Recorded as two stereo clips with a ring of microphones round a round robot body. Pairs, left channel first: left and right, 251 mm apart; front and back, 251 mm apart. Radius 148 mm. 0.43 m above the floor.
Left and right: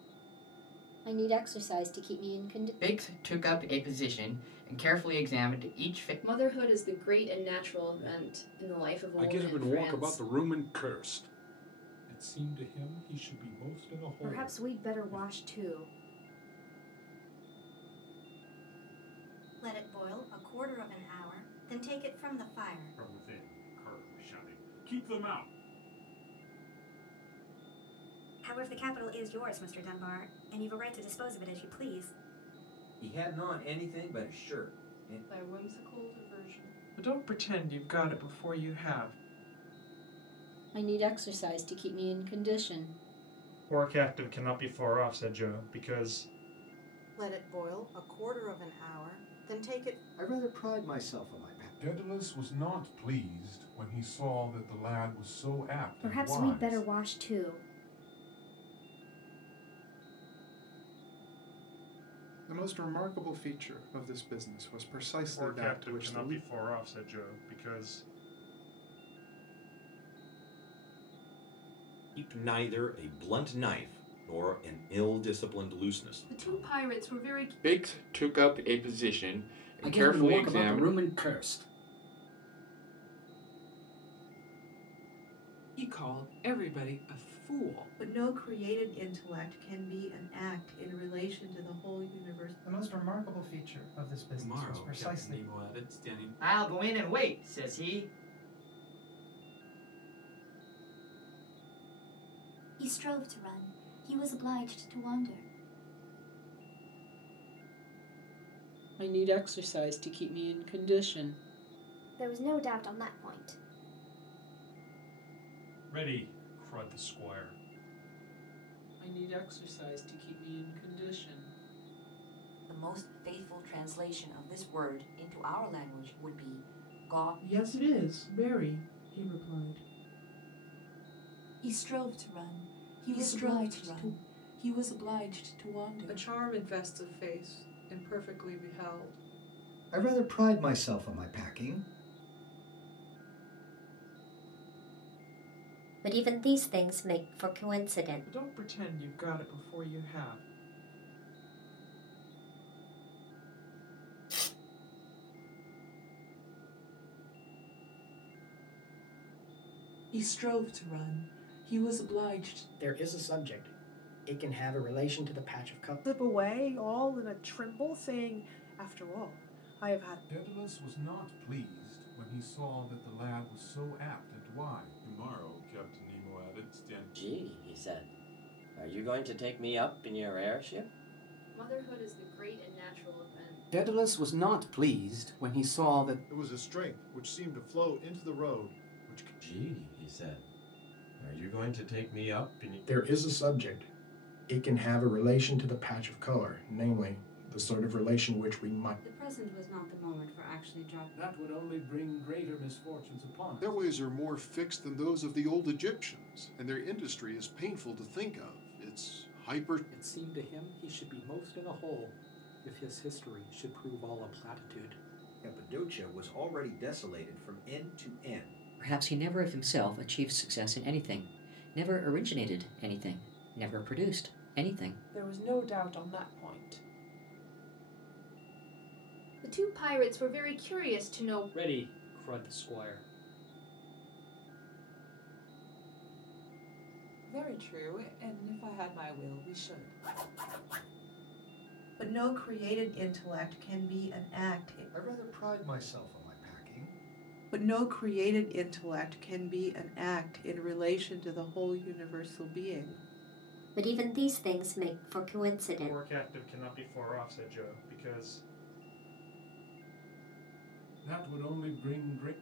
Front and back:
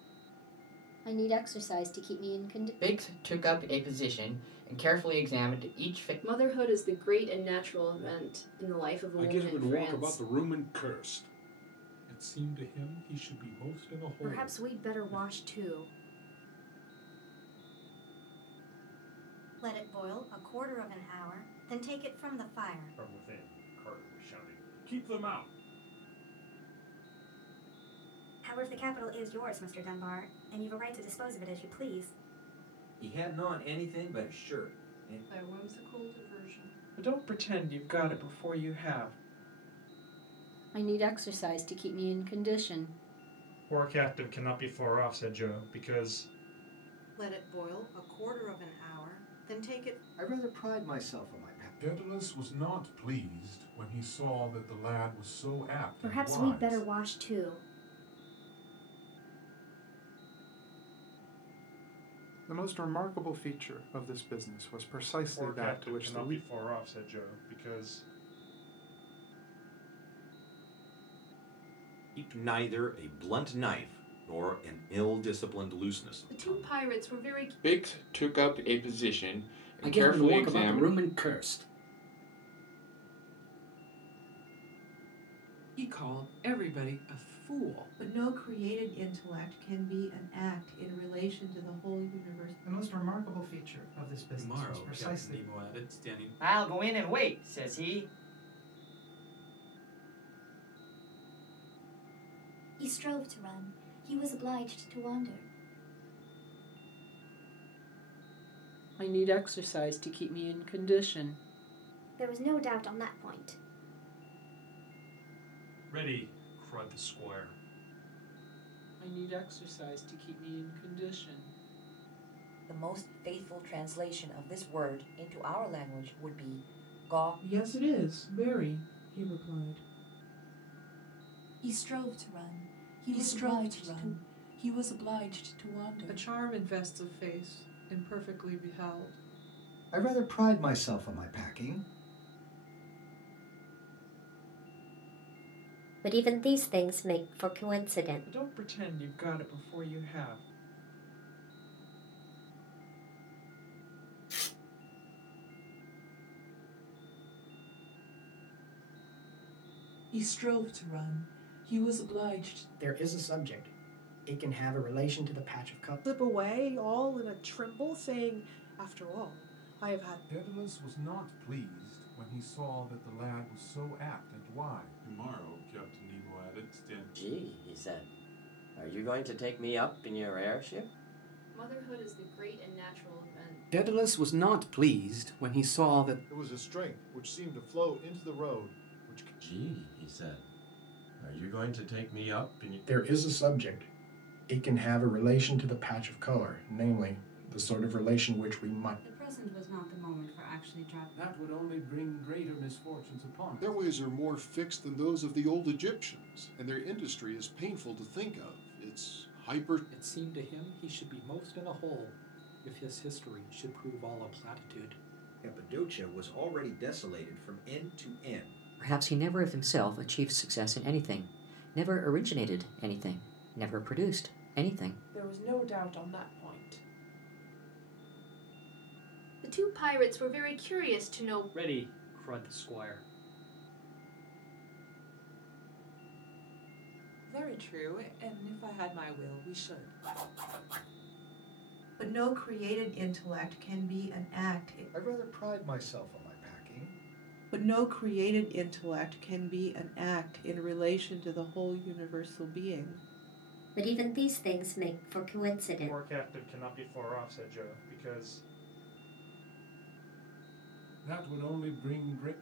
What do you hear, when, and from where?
1.1 s a woman speaking: 50° right, 1.0 m
2.8 s a man speaking: 110° left, 1.6 m
6.2 s a woman speaking: 115° left, 4 m
9.2 s a man speaking: 5° right, 0.9 m
12.1 s a man speaking: 140° right, 1.9 m
14.2 s a woman speaking: 165° right, 1.2 m
19.6 s a woman speaking: 140° left, 2.5 m
23.0 s a man speaking: 115° left, 1.8 m
28.4 s a woman speaking: 110° left, 2.5 m
33.0 s a man speaking: 165° left, 1.6 m
35.3 s a woman speaking: 160° left, 2.5 m
37.0 s a woman speaking: 120° left, 2 m
40.7 s a woman speaking: 105° right, 0.8 m
43.7 s a man speaking: 50° right, 1.4 m
47.2 s a woman speaking: 20° right, 0.9 m
50.2 s a man speaking: 120° left, 4 m
51.8 s a man speaking: 175° left, 2 m
56.0 s a woman speaking: 140° left, 0.8 m
62.5 s a man speaking: 80° right, 0.9 m
65.4 s a man speaking: 120° left, 2.0 m
72.2 s a man speaking: 90° left, 1.0 m
76.3 s a woman speaking: 125° left, 3.5 m
77.6 s a man speaking: 50° right, 1.0 m
79.8 s a man speaking: 140° right, 1.5 m
85.8 s a woman speaking: 140° left, 1.3 m
88.0 s a woman speaking: 135° left, 2 m
92.6 s a man speaking: 165° left, 2.5 m
94.4 s a man speaking: 135° right, 2.0 m
96.4 s a man speaking: 100° right, 1.8 m
102.8 s a woman speaking: 125° left, 3.5 m
109.0 s a woman speaking: 75° right, 0.8 m
112.2 s a woman speaking: 155° right, 1.0 m
115.9 s a man speaking: 160° left, 2.5 m
119.0 s a woman speaking: 140° left, 4 m
122.7 s a woman speaking: 115° right, 1.8 m
127.4 s a woman speaking: 105° left, 2 m
131.6 s a woman speaking: 145° left, 3 m
133.1 s a woman speaking: 145° left, 2 m
136.1 s a woman speaking: 135° left, 1.7 m
139.9 s a man speaking: 55° right, 1.7 m
146.0 s a woman speaking: 100° right, 1.1 m
148.3 s a woman speaking: 160° left, 1.8 m
154.3 s tearing paper: 20° left, 0.8 m
160.1 s a woman speaking: 145° left, 2.5 m
162.8 s a man speaking: 140° left, 1.7 m
166.1 s a woman speaking: 165° left, 0.7 m
170.3 s a man speaking: 135° left, 3.5 m
175.0 s a man speaking: 135° left, 3.5 m
177.2 s a man speaking: 70° right, 0.9 m
181.5 s a woman speaking: 130° left, 3 m
183.7 s a man speaking: 155° right, 0.8 m
186.3 s a man speaking: 115° left, 1.3 m
189.4 s a man speaking: 150° left, 3.5 m
192.9 s a man speaking: 150° left, 2.0 m
199.0 s a woman speaking: 130° left, 3.5 m
201.2 s a man speaking: 150° left, 1.9 m
203.6 s a man speaking: 175° left, 0.9 m
209.9 s a man speaking: 160° left, 1.1 m
215.4 s a man speaking: 165° right, 1.2 m
218.8 s a man speaking: 110° right, 0.9 m
225.1 s a woman speaking: 40° left, 0.9 m
229.4 s a woman speaking: 160° right, 1.6 m
231.5 s a man speaking: 105° left, 0.9 m
237.3 s a woman speaking: 160° right, 1.4 m
240.0 s a zipper: 155° left, 2.5 m
242.0 s a woman speaking: 165° left, 2.5 m
244.9 s a man speaking: 130° right, 1.6 m
247.5 s a woman speaking: straight behind, 1.0 m
253.8 s a woman speaking: 25° right, 1.6 m
255.9 s a man speaking: 105° left, 2 m
261.0 s a man speaking: 135° left, 3.5 m